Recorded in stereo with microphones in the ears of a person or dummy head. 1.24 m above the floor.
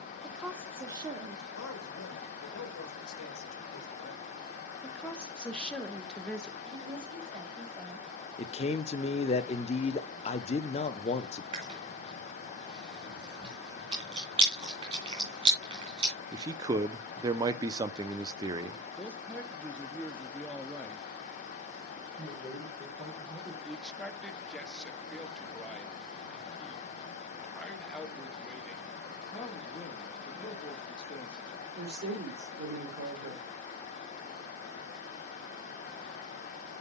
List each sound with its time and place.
0.2 s a woman speaking: 5° left (ahead or behind), 1.2 m; by 1.5 s 35° right (ahead or behind), 1.1 m
1.6 s a man speaking: 80° left, 1.5 m
4.8 s a woman speaking: 5° left (ahead or behind), 1.4 m
6.7 s a woman speaking: 25° right (ahead or behind), 3 m
8.4 s a man speaking: 35° left (ahead or behind), 0.6 m
11.5 s chewing: 30° right (ahead or behind), 2.5 m
16.3 s a man speaking: 20° right (ahead or behind), 0.6 m
19.0 s a man speaking: 5° left (ahead or behind), 0.7 m
22.2 s a man speaking: 5° right (ahead or behind), 5 m
23.6 s a man speaking: centre (ahead or behind), 1.3 m
29.3 s a man speaking: 25° left (ahead or behind), 1.5 m
31.7 s a woman speaking: 50° right (ahead or behind), 2.5 m